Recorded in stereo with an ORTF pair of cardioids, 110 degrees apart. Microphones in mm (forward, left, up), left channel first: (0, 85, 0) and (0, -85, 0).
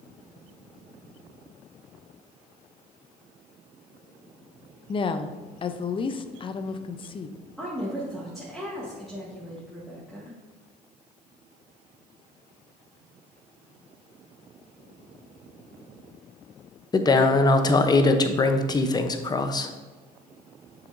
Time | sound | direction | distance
4.9 | a woman speaking | 30° left | 0.6 m
7.6 | a woman speaking | straight ahead | 1.8 m
16.9 | a man speaking | 25° left | 0.8 m